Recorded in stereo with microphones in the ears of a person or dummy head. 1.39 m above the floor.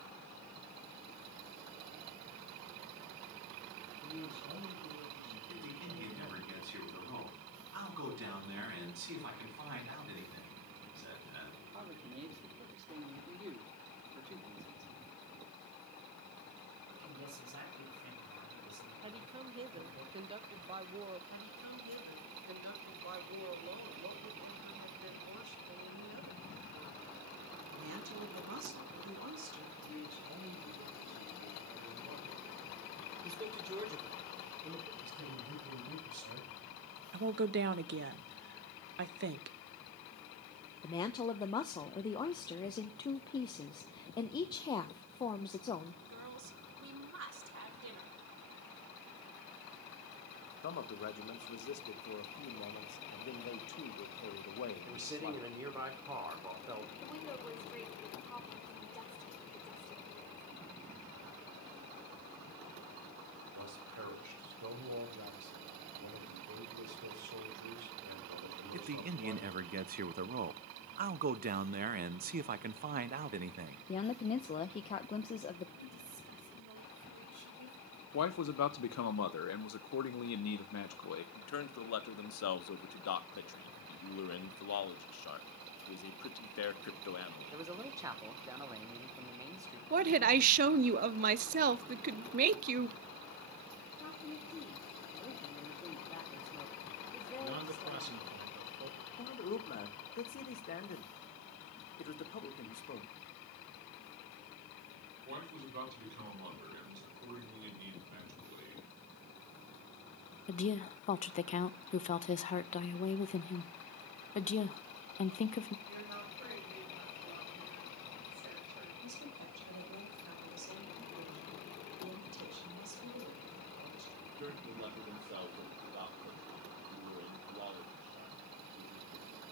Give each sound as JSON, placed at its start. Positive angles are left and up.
{"t": 4.0, "sound": "a man speaking", "side_deg": -80, "distance_m": 5.0}
{"t": 5.5, "sound": "a man speaking", "side_deg": -60, "distance_m": 10.0}
{"t": 11.7, "sound": "a man speaking", "side_deg": -35, "distance_m": 3.0}
{"t": 16.9, "sound": "a man speaking", "side_deg": -50, "distance_m": 9.5}
{"t": 19.0, "sound": "a woman speaking", "side_deg": -25, "distance_m": 0.8}
{"t": 21.3, "sound": "a woman speaking", "side_deg": -65, "distance_m": 2.5}
{"t": 27.7, "sound": "a woman speaking", "side_deg": -65, "distance_m": 2.5}
{"t": 29.8, "sound": "a man speaking", "side_deg": -35, "distance_m": 4.5}
{"t": 33.2, "sound": "a man speaking", "side_deg": -25, "distance_m": 3.5}
{"t": 35.0, "sound": "a man speaking", "side_deg": -80, "distance_m": 9.0}
{"t": 37.1, "sound": "a woman speaking", "side_deg": -50, "distance_m": 0.6}
{"t": 40.8, "sound": "a woman speaking", "side_deg": 25, "distance_m": 0.7}
{"t": 46.0, "sound": "a woman speaking", "side_deg": -65, "distance_m": 2.5}
{"t": 50.6, "sound": "a man speaking", "side_deg": 55, "distance_m": 1.6}
{"t": 54.9, "sound": "a man speaking", "side_deg": -15, "distance_m": 3.5}
{"t": 57.0, "sound": "a woman speaking", "side_deg": 5, "distance_m": 3.5}
{"t": 63.5, "sound": "a man speaking", "side_deg": -85, "distance_m": 6.0}
{"t": 68.7, "sound": "a man speaking", "side_deg": -40, "distance_m": 0.5}
{"t": 73.9, "sound": "a woman speaking", "side_deg": 25, "distance_m": 0.6}
{"t": 75.8, "sound": "a woman speaking", "side_deg": -55, "distance_m": 4.5}
{"t": 78.1, "sound": "a man speaking", "side_deg": 75, "distance_m": 0.8}
{"t": 81.3, "sound": "a man speaking", "side_deg": 80, "distance_m": 1.2}
{"t": 87.5, "sound": "a man speaking", "side_deg": -15, "distance_m": 1.1}
{"t": 89.9, "sound": "a woman speaking", "side_deg": -45, "distance_m": 0.6}
{"t": 94.0, "sound": "a woman speaking", "side_deg": 10, "distance_m": 3.0}
{"t": 97.4, "sound": "a man speaking", "side_deg": -60, "distance_m": 1.1}
{"t": 99.2, "sound": "a man speaking", "side_deg": 45, "distance_m": 1.6}
{"t": 105.2, "sound": "a man speaking", "side_deg": -50, "distance_m": 7.5}
{"t": 110.5, "sound": "a woman speaking", "side_deg": 40, "distance_m": 0.8}
{"t": 115.8, "sound": "a woman speaking", "side_deg": -50, "distance_m": 9.5}
{"t": 119.0, "sound": "a woman speaking", "side_deg": -70, "distance_m": 4.5}
{"t": 124.2, "sound": "a man speaking", "side_deg": -45, "distance_m": 2.5}